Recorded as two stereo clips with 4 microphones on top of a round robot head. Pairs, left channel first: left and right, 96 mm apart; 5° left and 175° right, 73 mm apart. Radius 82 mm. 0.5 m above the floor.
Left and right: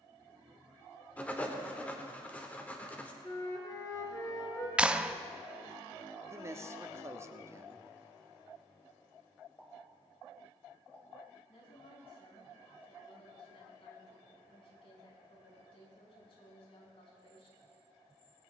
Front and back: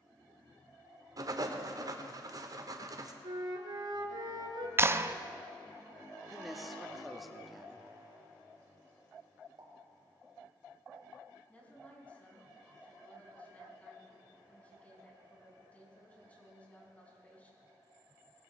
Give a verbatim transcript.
Goodness, we're closing again. That's a mindset. I love those that kind. Once you get that foot of potatoes, it's always young conservation.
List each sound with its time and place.
1.2 s writing: 165° left, 1.4 m
3.2 s a flute: 155° left, 1.9 m
4.8 s a clap: 160° right, 0.6 m
6.3 s a man speaking: 90° right, 1.1 m
9.6 s a pop: 160° left, 3 m
11.5 s a woman speaking: 70° left, 5.5 m